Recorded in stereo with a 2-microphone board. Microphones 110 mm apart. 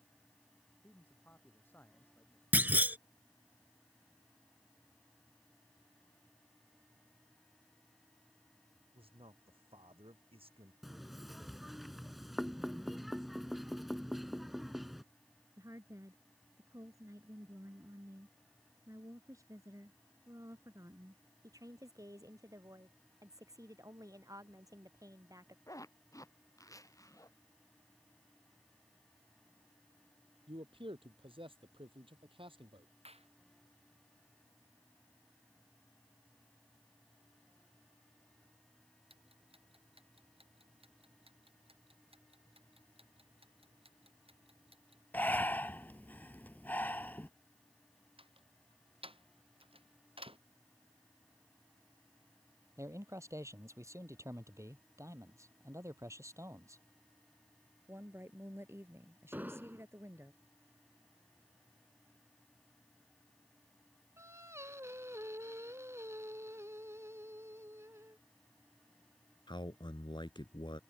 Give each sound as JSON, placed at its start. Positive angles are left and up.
{"t": 0.8, "sound": "a man speaking", "side_deg": 20}
{"t": 2.5, "sound": "a clunk", "side_deg": -15}
{"t": 8.9, "sound": "a man speaking", "side_deg": -60}
{"t": 10.8, "sound": "knocking", "side_deg": 0}
{"t": 15.6, "sound": "a woman speaking", "side_deg": -30}
{"t": 21.4, "sound": "a woman speaking", "side_deg": -30}
{"t": 25.7, "sound": "a zipper", "side_deg": 30}
{"t": 30.5, "sound": "a man speaking", "side_deg": -55}
{"t": 33.0, "sound": "a clap", "side_deg": -65}
{"t": 39.1, "sound": "ticking", "side_deg": -60}
{"t": 45.1, "sound": "breathing", "side_deg": 15}
{"t": 48.2, "sound": "a door slam", "side_deg": -55}
{"t": 52.8, "sound": "a man speaking", "side_deg": -25}
{"t": 57.9, "sound": "a woman speaking", "side_deg": -20}
{"t": 59.3, "sound": "an explosion", "side_deg": -15}
{"t": 64.2, "sound": "singing", "side_deg": -25}
{"t": 69.5, "sound": "a man speaking", "side_deg": 45}